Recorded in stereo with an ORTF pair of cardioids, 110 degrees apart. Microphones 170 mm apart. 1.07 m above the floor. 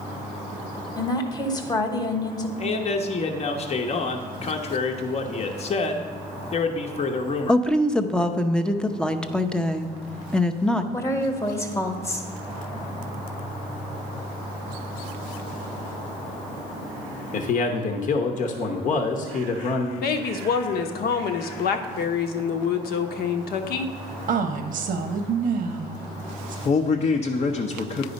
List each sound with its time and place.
1.0 s a woman speaking: 25° left, 1.2 m
2.6 s a man speaking: 40° left, 0.9 m
7.5 s a woman speaking: 5° left, 0.6 m
10.9 s a woman speaking: 15° left, 1.2 m
17.3 s a man speaking: 50° left, 0.9 m
20.0 s a woman speaking: 65° left, 0.9 m
24.3 s a woman speaking: 55° right, 0.8 m
26.6 s a man speaking: 40° left, 0.7 m